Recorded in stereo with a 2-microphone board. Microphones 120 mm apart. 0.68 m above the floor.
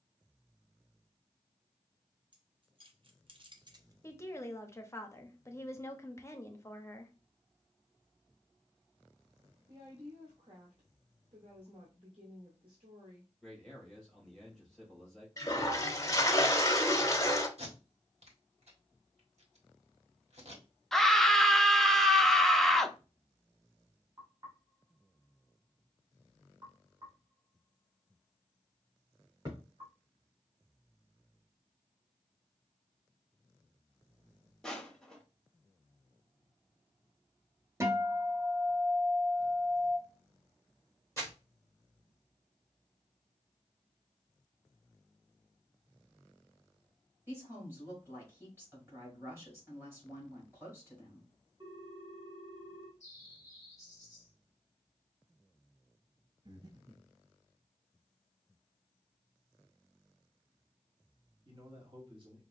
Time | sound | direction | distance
2.3 | keys jangling | 40° right (ahead or behind) | 1.0 m
4.0 | a woman speaking | 25° left (ahead or behind) | 0.8 m
9.7 | a woman speaking | 45° right (ahead or behind) | 1.7 m
13.4 | a man speaking | centre (ahead or behind) | 3.5 m
15.4 | a toilet flushing | 30° left (ahead or behind) | 0.7 m
17.6 | tape being pulled | 60° right (ahead or behind) | 1.5 m
20.9 | a scream | 5° left (ahead or behind) | 0.6 m
24.2 | knocking | 30° right (ahead or behind) | 2.5 m
29.4 | a thud | 30° right (ahead or behind) | 3.5 m
34.6 | crushing | 5° left (ahead or behind) | 1.1 m
37.8 | a guitar | 25° right (ahead or behind) | 0.9 m
41.2 | crumpling | 20° right (ahead or behind) | 3 m
47.3 | a woman speaking | 20° right (ahead or behind) | 3.5 m
51.6 | a ringtone | 35° right (ahead or behind) | 1.8 m
53.0 | a bird | 25° right (ahead or behind) | 3.5 m
56.5 | breathing | 35° right (ahead or behind) | 1.0 m
61.5 | a man speaking | 40° right (ahead or behind) | 1.7 m